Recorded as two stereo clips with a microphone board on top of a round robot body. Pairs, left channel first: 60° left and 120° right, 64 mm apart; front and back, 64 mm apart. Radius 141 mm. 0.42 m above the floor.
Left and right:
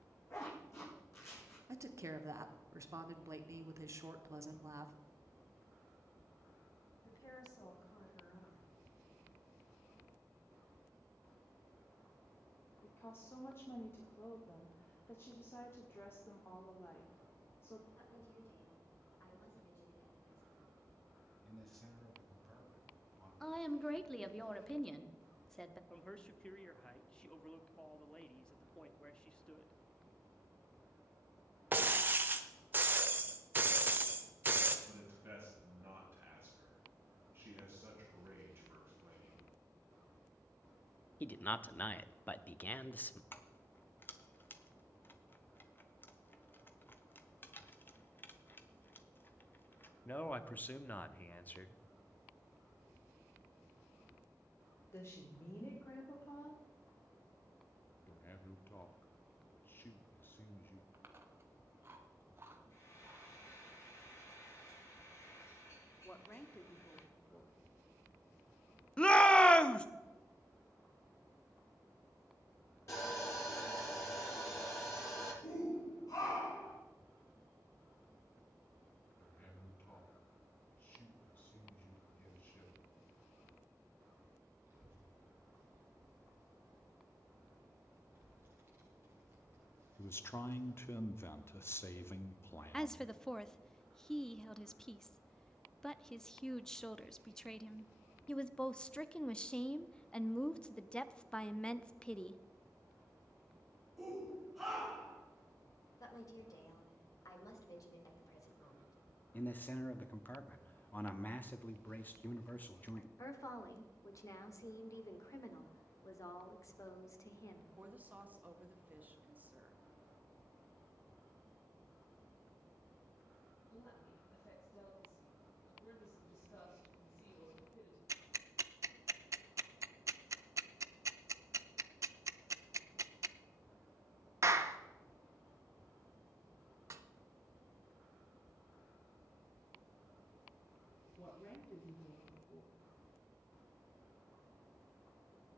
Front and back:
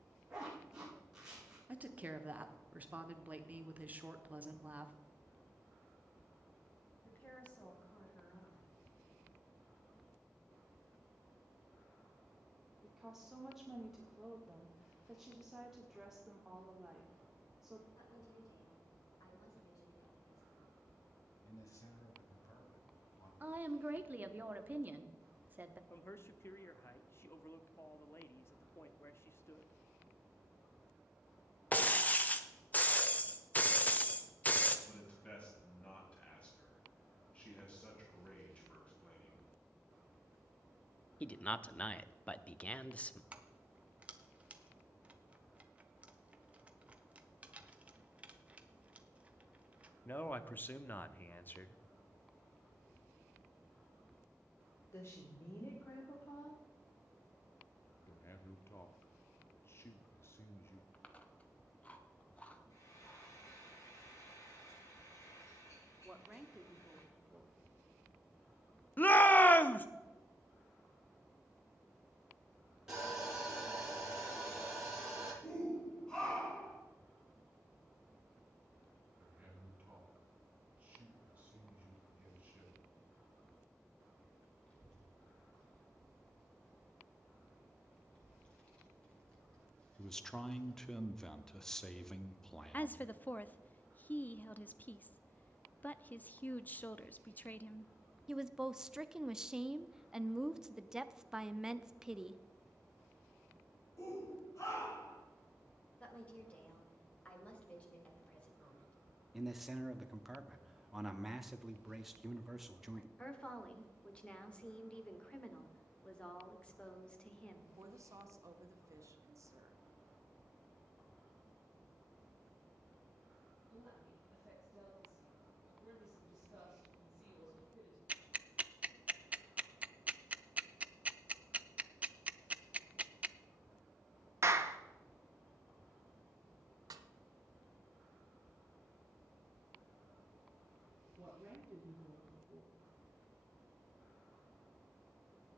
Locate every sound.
0.3 s a zipper: 100° left, 5 m
1.7 s a woman speaking: 125° right, 1.2 m
7.0 s a woman speaking: 60° left, 3.5 m
12.8 s a woman speaking: 95° left, 1.8 m
17.9 s a woman speaking: 10° left, 6.5 m
21.4 s a man speaking: 25° right, 3.5 m
23.4 s a woman speaking: 140° left, 1.4 m
25.9 s a man speaking: 10° right, 1.1 m
31.7 s breaking glass: 65° right, 1.0 m
34.9 s a man speaking: 70° right, 3 m
41.2 s a man speaking: 40° left, 0.8 m
43.3 s keys jangling: 110° left, 1.0 m
50.0 s a man speaking: 25° left, 0.9 m
54.9 s a woman speaking: 30° left, 2 m
58.1 s a man speaking: 20° left, 1.0 m
60.9 s chewing: 70° right, 1.1 m
62.7 s frying: 30° left, 6 m
66.0 s a woman speaking: 105° left, 1.5 m
69.0 s a shout: 5° left, 1.1 m
72.9 s sawing: 100° left, 6 m
75.4 s a shout: 75° left, 5 m
79.2 s a man speaking: 110° left, 5.5 m
84.6 s a child speaking: 75° right, 1.6 m
90.0 s a man speaking: 75° left, 1.0 m
92.7 s a woman speaking: 10° right, 0.8 m
98.3 s a woman speaking: 110° left, 0.8 m
104.0 s a shout: 35° right, 3 m
106.0 s a woman speaking: 65° left, 3.5 m
109.3 s a man speaking: 95° left, 1.0 m
113.2 s a woman speaking: 70° left, 1.8 m
117.8 s a woman speaking: 175° right, 1.3 m
123.7 s a woman speaking: 95° left, 4.5 m
128.1 s ticking: 120° right, 0.5 m
134.4 s a clap: 145° right, 1.3 m
136.9 s a snare drum: 160° right, 0.7 m
141.2 s a woman speaking: 120° left, 6.5 m